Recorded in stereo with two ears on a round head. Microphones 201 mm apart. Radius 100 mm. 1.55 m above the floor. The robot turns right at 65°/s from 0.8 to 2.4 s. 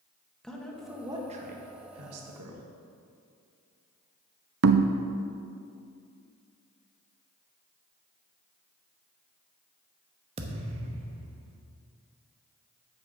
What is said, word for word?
"Gone out for what train?" asked the girl.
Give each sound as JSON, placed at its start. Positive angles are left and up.
{"t": 0.4, "sound": "a woman speaking", "side_deg": 5, "distance_m": 1.6}
{"t": 4.6, "sound": "knocking", "side_deg": -55, "distance_m": 0.6}
{"t": 10.4, "sound": "a thud", "side_deg": -25, "distance_m": 0.9}